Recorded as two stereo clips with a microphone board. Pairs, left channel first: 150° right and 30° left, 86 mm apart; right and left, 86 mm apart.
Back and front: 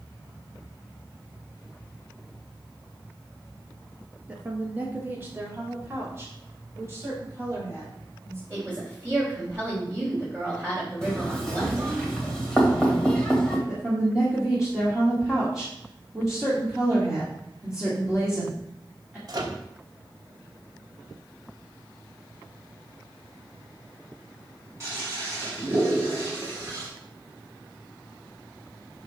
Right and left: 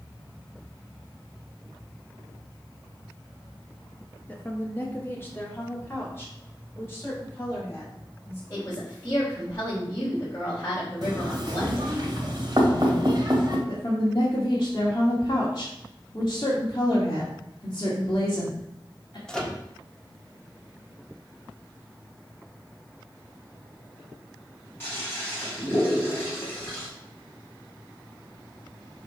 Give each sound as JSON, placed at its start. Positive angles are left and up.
{"t": 4.3, "sound": "a woman speaking", "azimuth_deg": -35, "distance_m": 1.1}
{"t": 8.5, "sound": "a woman speaking", "azimuth_deg": -35, "distance_m": 4.0}
{"t": 11.0, "sound": "knocking", "azimuth_deg": 125, "distance_m": 2.0}
{"t": 13.7, "sound": "a woman speaking", "azimuth_deg": -55, "distance_m": 2.0}
{"t": 19.3, "sound": "a microwave", "azimuth_deg": -10, "distance_m": 1.2}
{"t": 24.8, "sound": "a toilet flushing", "azimuth_deg": -25, "distance_m": 3.5}